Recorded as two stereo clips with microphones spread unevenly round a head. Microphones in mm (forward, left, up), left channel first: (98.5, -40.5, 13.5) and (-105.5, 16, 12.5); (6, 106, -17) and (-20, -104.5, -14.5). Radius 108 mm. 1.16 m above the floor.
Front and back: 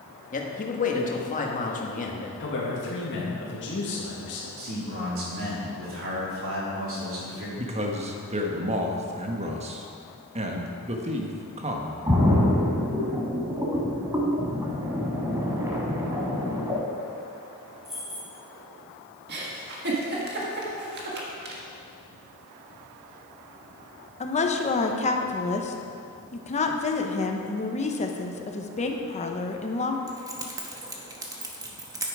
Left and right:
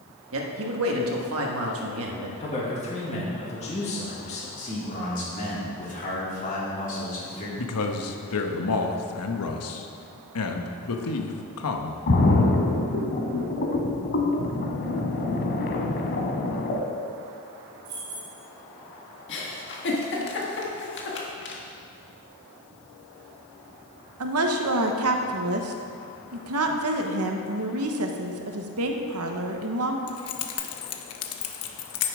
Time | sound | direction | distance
0.3 | a man speaking | 70° right | 1.4 m
2.4 | a man speaking | 20° left | 2.0 m
4.6 | a man speaking | 135° left | 3.5 m
7.6 | a man speaking | 100° left | 1.1 m
12.1 | a splash | 90° left | 1.5 m
17.9 | keys jangling | 105° right | 3 m
19.3 | a giggle | 120° left | 1.6 m
24.2 | a woman speaking | 75° right | 1.0 m
30.1 | keys jangling | 90° left | 0.9 m